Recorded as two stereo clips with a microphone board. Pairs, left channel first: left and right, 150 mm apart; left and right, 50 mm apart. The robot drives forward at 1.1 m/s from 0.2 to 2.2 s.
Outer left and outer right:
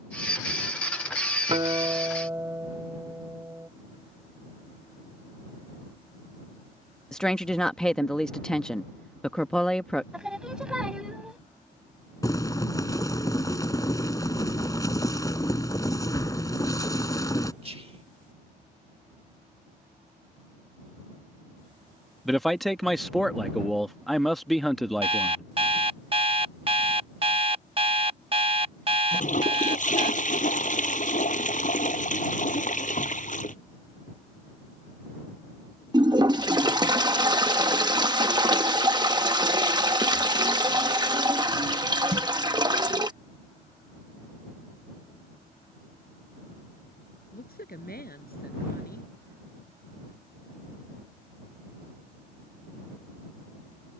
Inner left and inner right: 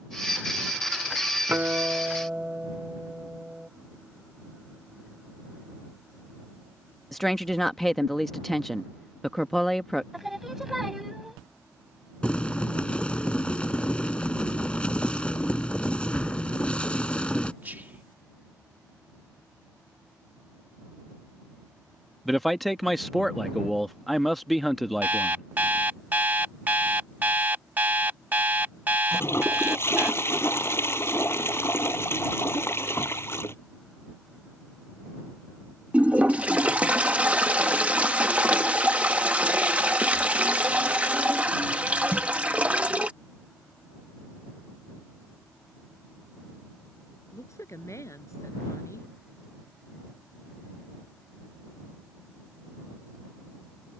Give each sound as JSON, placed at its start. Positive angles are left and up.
{"t": 1.5, "sound": "a guitar", "side_deg": -35}
{"t": 7.1, "sound": "a woman speaking", "side_deg": 5}
{"t": 10.1, "sound": "singing", "side_deg": -5}
{"t": 12.2, "sound": "boiling", "side_deg": 20}
{"t": 17.6, "sound": "whispering", "side_deg": -40}
{"t": 22.2, "sound": "a man speaking", "side_deg": 0}
{"t": 25.0, "sound": "an alarm clock", "side_deg": -40}
{"t": 29.1, "sound": "a toilet flushing", "side_deg": 55}
{"t": 35.9, "sound": "a toilet flushing", "side_deg": -30}
{"t": 42.1, "sound": "a snare drum", "side_deg": -50}
{"t": 47.3, "sound": "a woman speaking", "side_deg": 85}